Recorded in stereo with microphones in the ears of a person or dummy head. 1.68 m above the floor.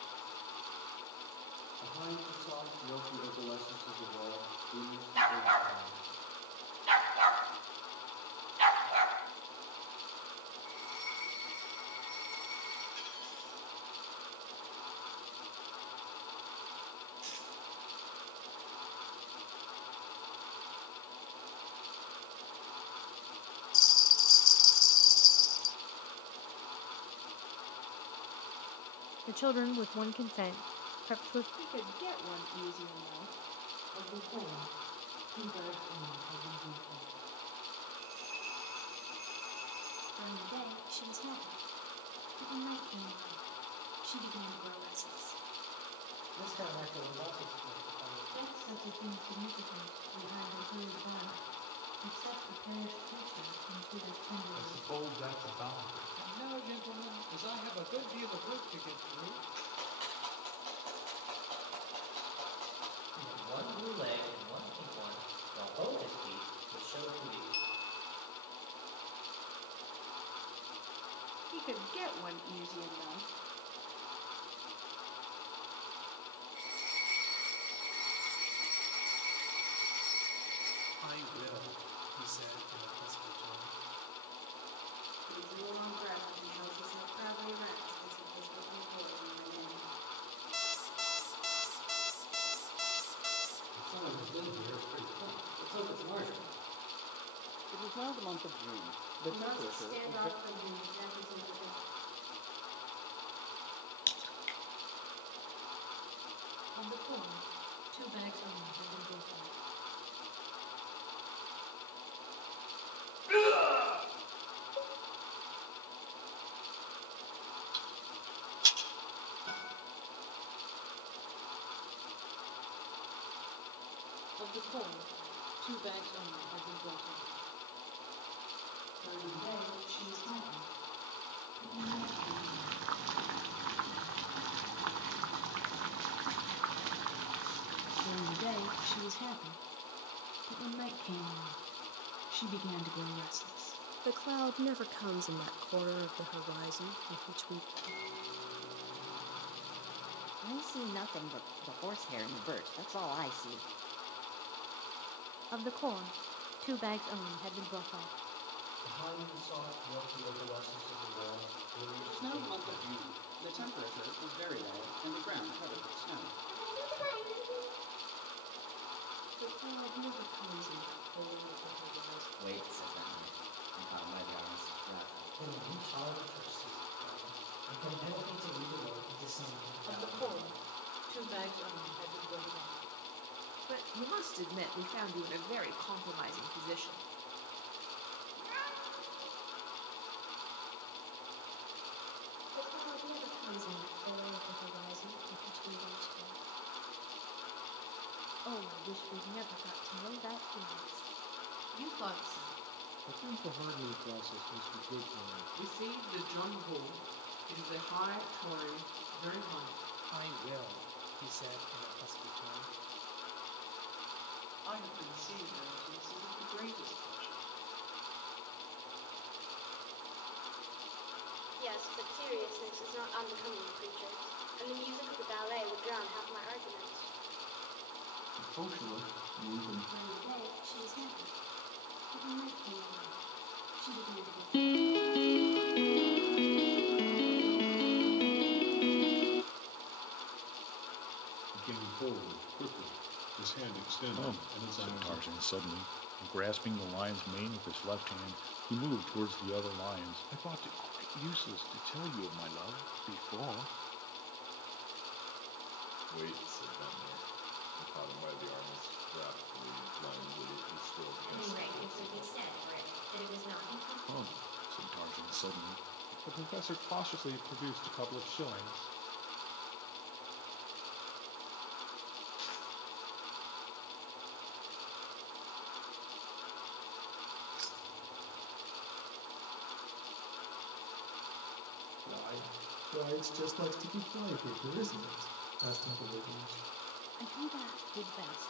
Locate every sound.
1.8 s a man speaking: 35° left (ahead or behind), 4.5 m
5.2 s a dog barking: 40° right (ahead or behind), 4.5 m
10.7 s a bell: 30° left (ahead or behind), 6.5 m
12.9 s cutlery clinking: 55° right (ahead or behind), 7 m
17.2 s a dropped coin: 70° right (ahead or behind), 4.5 m
23.7 s a bell: 70° left (ahead or behind), 0.6 m
29.3 s a woman speaking: 50° left (ahead or behind), 0.5 m
31.6 s a woman speaking: 35° left (ahead or behind), 2 m
33.9 s a woman speaking: 15° right (ahead or behind), 4 m
38.0 s a bell: 35° right (ahead or behind), 2.5 m
40.2 s a woman speaking: 80° right, 3 m
46.4 s a man speaking: 15° right (ahead or behind), 4.5 m
48.3 s a woman speaking: 85° right, 7 m
54.5 s a man speaking: 5° left (ahead or behind), 5.5 m
56.2 s a man speaking: 50° right (ahead or behind), 3.5 m
59.5 s a clap: 35° right (ahead or behind), 9.5 m
63.2 s a man speaking: 30° right (ahead or behind), 7.5 m
67.5 s a clink: 40° left (ahead or behind), 0.8 m
71.5 s a woman speaking: 10° left (ahead or behind), 3 m
76.5 s a bell: 20° right (ahead or behind), 5 m
81.0 s a man speaking: 70° right (ahead or behind), 7.5 m
85.3 s a woman speaking: 80° right, 6 m
90.5 s an alarm clock: centre (ahead or behind), 1.3 m
93.8 s a man speaking: 55° right (ahead or behind), 6 m
97.7 s a man speaking: 5° left (ahead or behind), 0.8 m
99.3 s a woman speaking: 65° right (ahead or behind), 4 m
104.1 s a crack: 20° left (ahead or behind), 0.8 m
106.8 s a woman speaking: 85° right, 6.5 m
113.3 s a scream: 10° left (ahead or behind), 9 m
114.8 s a cowbell: 30° left (ahead or behind), 1.8 m
117.7 s ticking: 25° right (ahead or behind), 3.5 m
119.5 s a guitar: 25° right (ahead or behind), 6 m
124.4 s a woman speaking: 30° right (ahead or behind), 4.5 m
129.0 s a woman speaking: 40° left (ahead or behind), 7 m
131.8 s boiling: 70° right (ahead or behind), 1.1 m
138.0 s a woman speaking: 40° left (ahead or behind), 1.5 m
144.1 s a woman speaking: 70° right (ahead or behind), 0.6 m
147.7 s a microwave: 60° left (ahead or behind), 1.3 m
150.4 s a man speaking: 15° left (ahead or behind), 1.1 m
155.5 s a woman speaking: 5° right (ahead or behind), 0.7 m
158.8 s a man speaking: 35° left (ahead or behind), 7.5 m
162.0 s a man speaking: 30° right (ahead or behind), 5 m
166.5 s singing: 10° left (ahead or behind), 4 m
169.4 s a woman speaking: 80° right, 2.5 m
172.4 s a man speaking: 45° right (ahead or behind), 3 m
175.4 s a man speaking: 35° right (ahead or behind), 10 m
179.8 s a woman speaking: 15° right (ahead or behind), 6 m
183.7 s a woman speaking: 45° right (ahead or behind), 1.5 m
188.4 s a cat meowing: 50° right (ahead or behind), 1.5 m
192.5 s a woman speaking: 85° right, 8 m
198.4 s a woman speaking: 20° left (ahead or behind), 2.5 m
201.7 s a woman speaking: 5° left (ahead or behind), 3 m
203.1 s a man speaking: 35° right (ahead or behind), 1.6 m
205.6 s a woman speaking: 85° right, 3 m
210.1 s a man speaking: 35° right (ahead or behind), 2 m
214.7 s a woman speaking: 10° left (ahead or behind), 4.5 m
221.6 s a woman speaking: 10° right (ahead or behind), 6 m
228.4 s a man speaking: 5° right (ahead or behind), 2.5 m
229.9 s a woman speaking: 80° right, 5.5 m
234.5 s a piano: 25° left (ahead or behind), 0.5 m
241.5 s a man speaking: 45° left (ahead or behind), 2 m
244.2 s a man speaking: 5° left (ahead or behind), 0.8 m
250.3 s a man speaking: 15° left (ahead or behind), 0.6 m
256.1 s a man speaking: 50° left (ahead or behind), 1.9 m
261.2 s a woman speaking: 55° right (ahead or behind), 6.5 m
264.1 s a man speaking: 60° right (ahead or behind), 0.9 m
266.3 s a man speaking: 25° left (ahead or behind), 1.1 m
272.4 s a dropped coin: 35° left (ahead or behind), 1.4 m
277.5 s keys jangling: 50° right (ahead or behind), 0.8 m
282.1 s a man speaking: 60° right (ahead or behind), 2.5 m
285.6 s a dropped coin: 35° left (ahead or behind), 8 m
287.2 s a woman speaking: 10° left (ahead or behind), 1.9 m